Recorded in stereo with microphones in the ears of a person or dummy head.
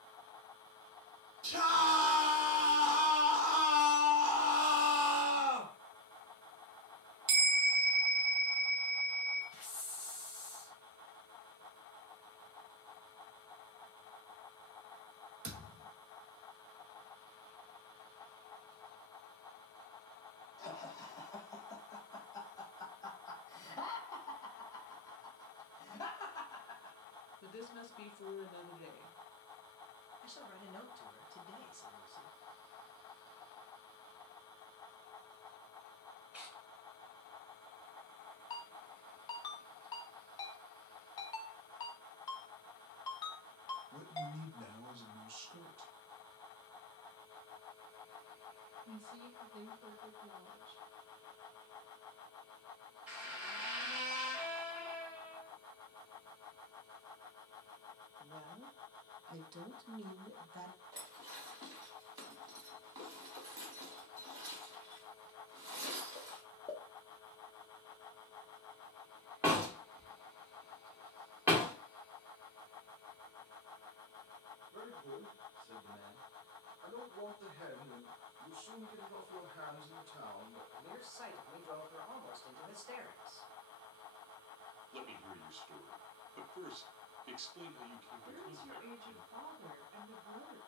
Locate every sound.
1.4 s a scream: 45° right (ahead or behind), 1.2 m
7.3 s a bell: 45° right (ahead or behind), 0.9 m
9.5 s a hiss: 35° left (ahead or behind), 0.7 m
15.4 s a thud: 45° right (ahead or behind), 1.4 m
20.6 s laughter: 15° left (ahead or behind), 0.8 m
27.4 s a woman speaking: 55° left (ahead or behind), 0.9 m
30.2 s a man speaking: 10° left (ahead or behind), 1.3 m
36.3 s tearing paper: centre (ahead or behind), 1.1 m
38.5 s a ringtone: 20° left (ahead or behind), 0.6 m
43.9 s a man speaking: 50° right (ahead or behind), 0.6 m
48.9 s a woman speaking: 20° right (ahead or behind), 1.0 m
53.1 s a squeak: 5° right (ahead or behind), 0.6 m
58.2 s a woman speaking: 25° right (ahead or behind), 0.5 m
60.9 s dishes clattering: 25° right (ahead or behind), 1.2 m
66.7 s a pop: 10° left (ahead or behind), 0.7 m
69.4 s a door slam: 10° right (ahead or behind), 0.8 m
74.7 s a man speaking: 55° right (ahead or behind), 1.2 m
80.7 s a man speaking: 10° right (ahead or behind), 1.0 m
84.9 s a man speaking: 35° right (ahead or behind), 0.8 m
88.2 s a woman speaking: 45° right (ahead or behind), 0.8 m